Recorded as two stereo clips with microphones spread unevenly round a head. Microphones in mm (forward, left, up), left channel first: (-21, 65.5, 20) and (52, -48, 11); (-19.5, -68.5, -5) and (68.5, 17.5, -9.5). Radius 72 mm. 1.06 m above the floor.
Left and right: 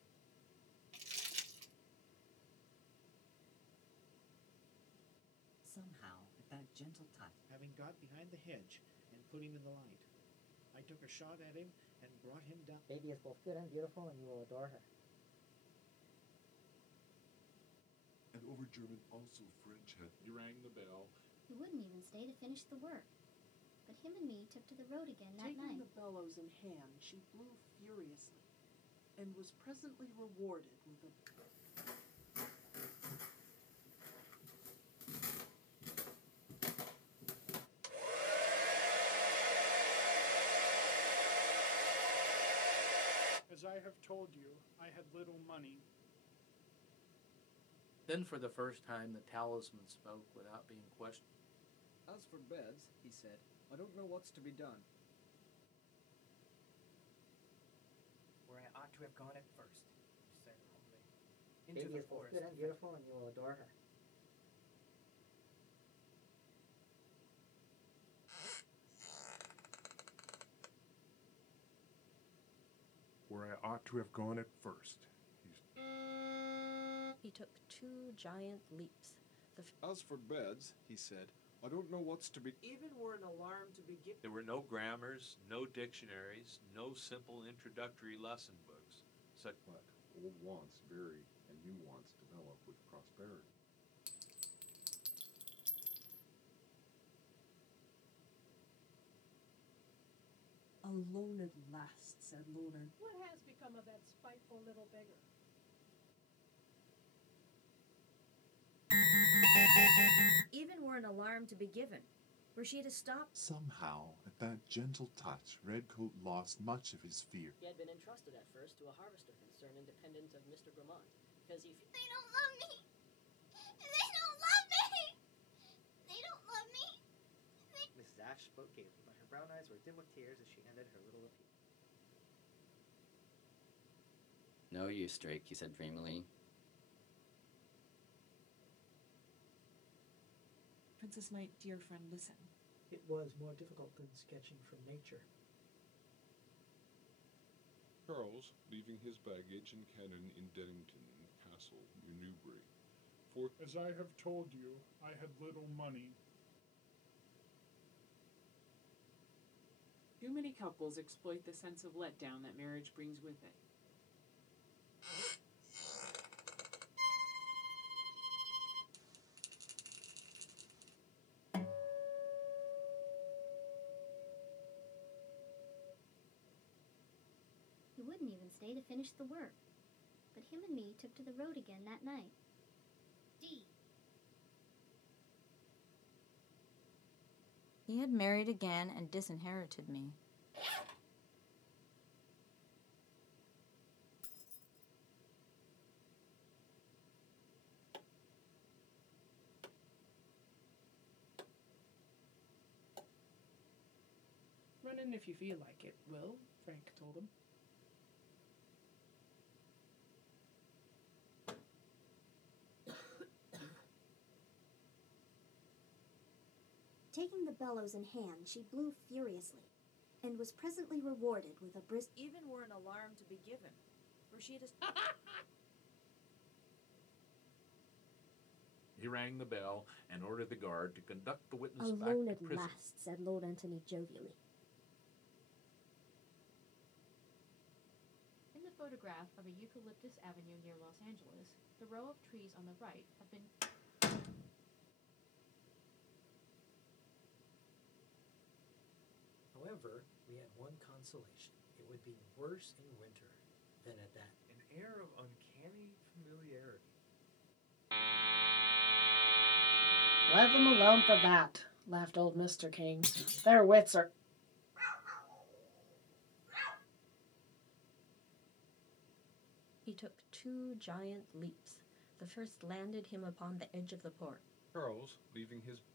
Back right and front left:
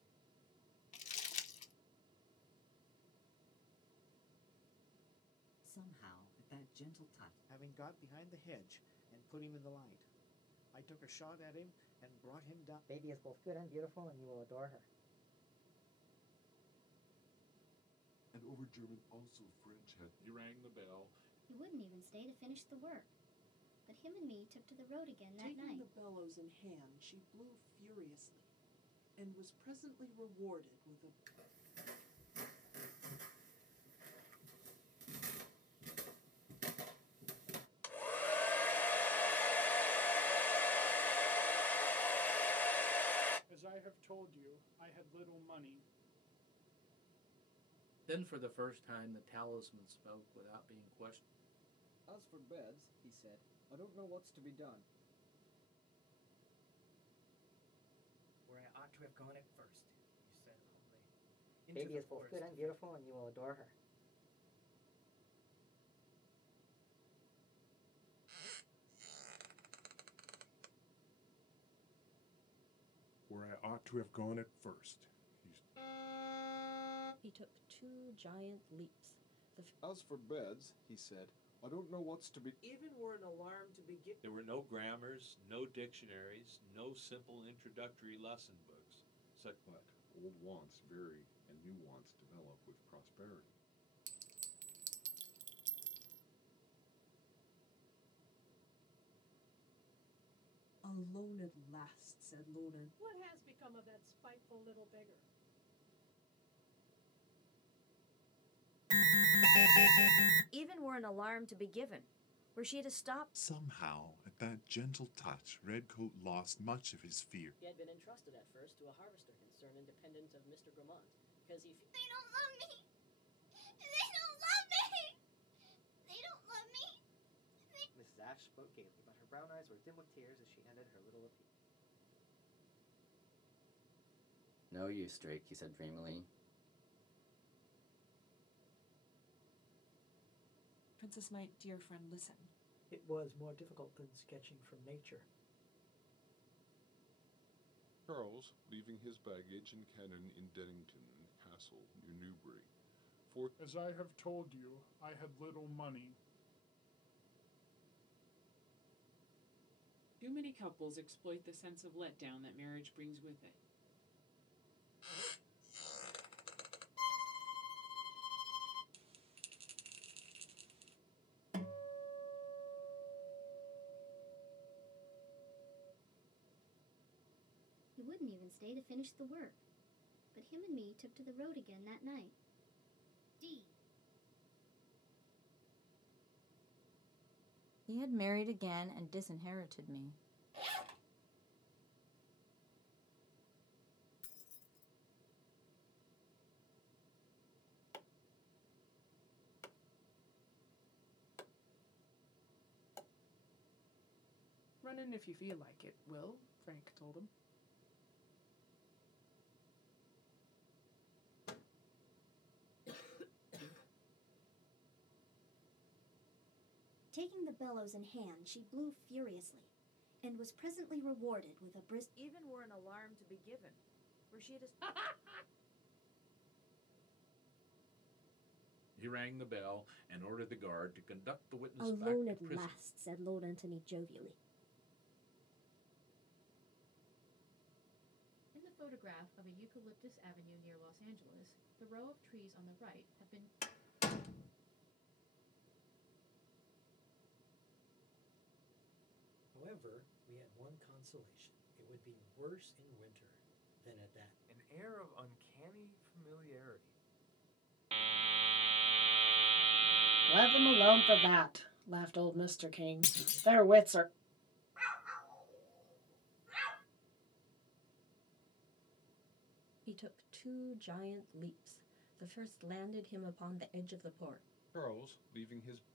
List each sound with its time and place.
0.9 s crumpling: 105° right, 1.3 m
5.6 s a man speaking: 145° right, 1.3 m
7.5 s a man speaking: 70° right, 0.9 m
12.9 s a man speaking: 15° right, 0.6 m
18.3 s a man speaking: 160° left, 1.3 m
20.2 s a man speaking: 10° right, 1.8 m
21.5 s a woman speaking: 5° left, 1.6 m
25.4 s a woman speaking: 25° left, 1.7 m
31.3 s a squeak: 60° left, 1.8 m
37.8 s a hair dryer: 65° right, 1.0 m
43.5 s a man speaking: 90° left, 0.8 m
48.1 s a man speaking: 35° left, 1.3 m
52.1 s a man speaking: 100° left, 0.6 m
58.5 s a man speaking: 45° left, 2 m
61.8 s a man speaking: 55° right, 1.0 m
68.3 s a squeak: 55° left, 0.5 m
73.3 s a man speaking: 160° right, 0.6 m
75.8 s a violin: 80° right, 1.3 m
77.2 s a woman speaking: 30° left, 0.6 m
79.8 s a man speaking: 160° left, 0.8 m
82.6 s a woman speaking: 170° left, 1.2 m
84.2 s a man speaking: 30° left, 1.0 m
89.7 s a man speaking: 115° right, 0.7 m
94.1 s a clink: 25° left, 0.5 m
100.8 s a woman speaking: straight behind, 1.5 m
103.0 s a woman speaking: 5° left, 1.9 m
108.9 s an alarm: 10° right, 1.6 m
110.5 s a woman speaking: 40° right, 0.8 m
113.3 s a man speaking: 120° right, 0.6 m
117.6 s a man speaking: straight behind, 1.2 m
121.9 s crying: 65° left, 1.1 m
128.0 s a man speaking: 165° left, 0.9 m
134.7 s a man speaking: 105° left, 0.8 m
141.0 s a woman speaking: 95° right, 1.0 m
142.9 s a man speaking: 60° right, 1.0 m
148.1 s a man speaking: 10° right, 0.5 m
153.6 s a man speaking: 90° right, 0.8 m
160.2 s a woman speaking: 15° left, 1.7 m
165.0 s a squeak: 175° right, 1.4 m
167.0 s a violin: 90° right, 1.3 m
168.9 s a bell: 5° left, 0.6 m
171.5 s a guitar: 45° left, 1.4 m
178.0 s a woman speaking: 25° left, 1.5 m
183.4 s a woman speaking: 25° left, 1.6 m
187.9 s a woman speaking: 75° left, 0.5 m
190.5 s a zipper: 5° right, 1.9 m
194.2 s keys jangling: 165° right, 1.0 m
197.9 s chopping: 90° right, 1.0 m
204.8 s a woman speaking: 80° right, 1.0 m
211.5 s a microwave: 155° right, 0.7 m
212.9 s a cough: 115° right, 1.0 m
217.1 s a woman speaking: 10° left, 1.6 m
222.2 s a woman speaking: 145° left, 0.8 m
224.8 s laughter: 120° left, 0.7 m
229.0 s a man speaking: 50° left, 1.2 m
231.8 s a woman speaking: 5° left, 0.5 m
238.5 s a woman speaking: 25° left, 1.3 m
243.6 s a door slam: 175° left, 0.8 m
249.5 s a man speaking: 70° left, 1.1 m
254.5 s a man speaking: 30° right, 1.3 m
257.9 s a buzzer: 10° left, 0.6 m
260.3 s a woman speaking: straight ahead, 1.5 m
263.0 s a clunk: 155° right, 0.5 m
264.8 s an explosion: 30° right, 0.8 m
269.9 s a woman speaking: 30° left, 1.0 m
274.7 s a man speaking: 160° right, 1.3 m